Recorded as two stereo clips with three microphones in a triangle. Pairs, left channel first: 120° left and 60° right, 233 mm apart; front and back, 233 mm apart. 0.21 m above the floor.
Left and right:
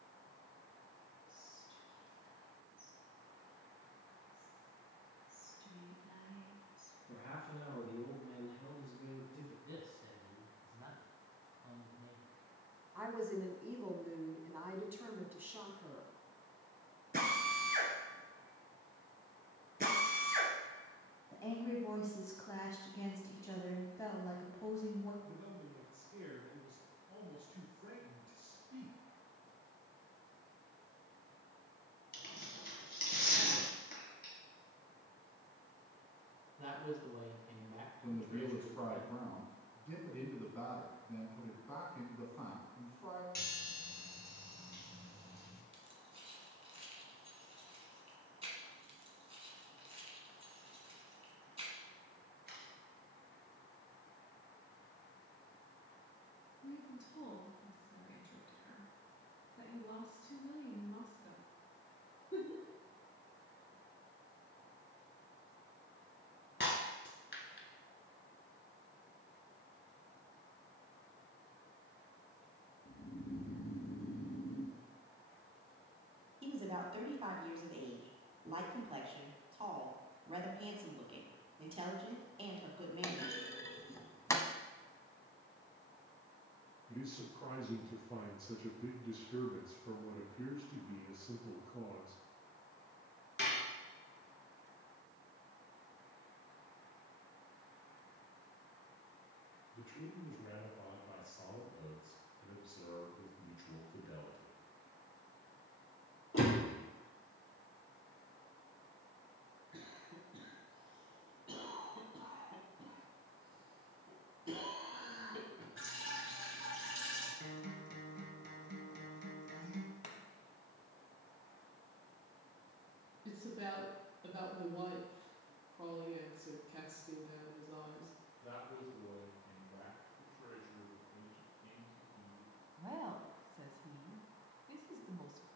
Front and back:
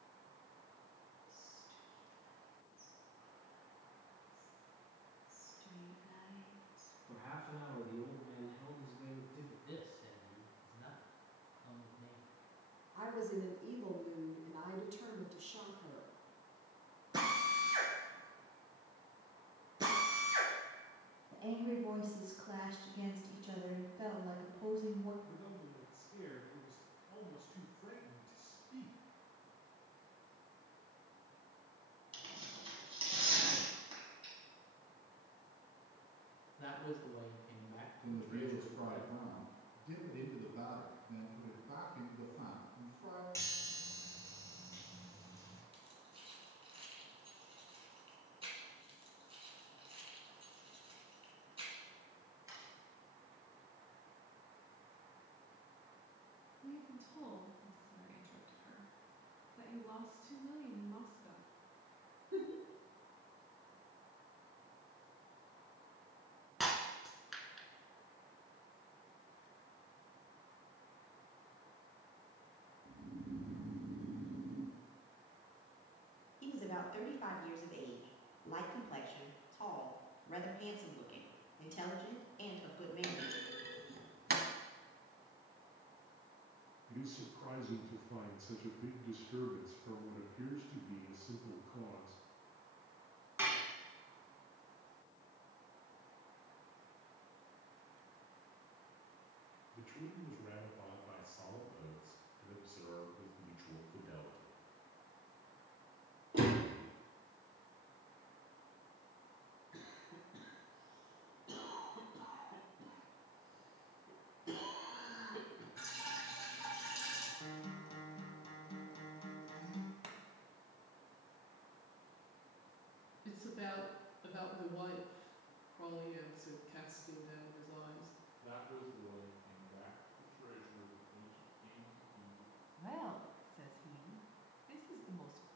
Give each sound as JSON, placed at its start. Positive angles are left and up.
{"t": 1.3, "sound": "whispering", "azimuth_deg": -5, "distance_m": 1.9}
{"t": 7.1, "sound": "a man speaking", "azimuth_deg": 100, "distance_m": 1.8}
{"t": 9.7, "sound": "a man speaking", "azimuth_deg": 10, "distance_m": 1.6}
{"t": 12.9, "sound": "a woman speaking", "azimuth_deg": -140, "distance_m": 1.2}
{"t": 17.1, "sound": "a drill", "azimuth_deg": -110, "distance_m": 1.8}
{"t": 21.3, "sound": "a woman speaking", "azimuth_deg": 165, "distance_m": 1.1}
{"t": 25.2, "sound": "a man speaking", "azimuth_deg": -60, "distance_m": 2.0}
{"t": 32.1, "sound": "tearing paper", "azimuth_deg": 125, "distance_m": 2.0}
{"t": 36.6, "sound": "a man speaking", "azimuth_deg": -25, "distance_m": 1.6}
{"t": 38.0, "sound": "a man speaking", "azimuth_deg": -160, "distance_m": 2.5}
{"t": 43.4, "sound": "a chime", "azimuth_deg": 80, "distance_m": 1.3}
{"t": 45.7, "sound": "keys jangling", "azimuth_deg": -120, "distance_m": 1.4}
{"t": 52.5, "sound": "a camera shutter", "azimuth_deg": -105, "distance_m": 1.8}
{"t": 56.6, "sound": "a woman speaking", "azimuth_deg": 100, "distance_m": 2.5}
{"t": 62.3, "sound": "a giggle", "azimuth_deg": 180, "distance_m": 3.0}
{"t": 66.6, "sound": "breaking glass", "azimuth_deg": 90, "distance_m": 1.1}
{"t": 72.8, "sound": "snoring", "azimuth_deg": 145, "distance_m": 1.4}
{"t": 76.4, "sound": "a woman speaking", "azimuth_deg": -20, "distance_m": 1.5}
{"t": 83.0, "sound": "a clunk", "azimuth_deg": -165, "distance_m": 0.8}
{"t": 86.9, "sound": "a man speaking", "azimuth_deg": -165, "distance_m": 3.5}
{"t": 93.4, "sound": "dishes clattering", "azimuth_deg": 100, "distance_m": 1.5}
{"t": 99.7, "sound": "a man speaking", "azimuth_deg": 100, "distance_m": 3.0}
{"t": 106.3, "sound": "a door slam", "azimuth_deg": 145, "distance_m": 3.5}
{"t": 109.7, "sound": "a cough", "azimuth_deg": -115, "distance_m": 2.0}
{"t": 115.8, "sound": "dripping", "azimuth_deg": -75, "distance_m": 3.0}
{"t": 117.4, "sound": "a guitar", "azimuth_deg": -60, "distance_m": 1.0}
{"t": 120.0, "sound": "chopping", "azimuth_deg": 145, "distance_m": 0.9}
{"t": 123.2, "sound": "a woman speaking", "azimuth_deg": -5, "distance_m": 1.2}
{"t": 128.4, "sound": "a man speaking", "azimuth_deg": 135, "distance_m": 3.0}
{"t": 132.8, "sound": "a woman speaking", "azimuth_deg": -105, "distance_m": 1.0}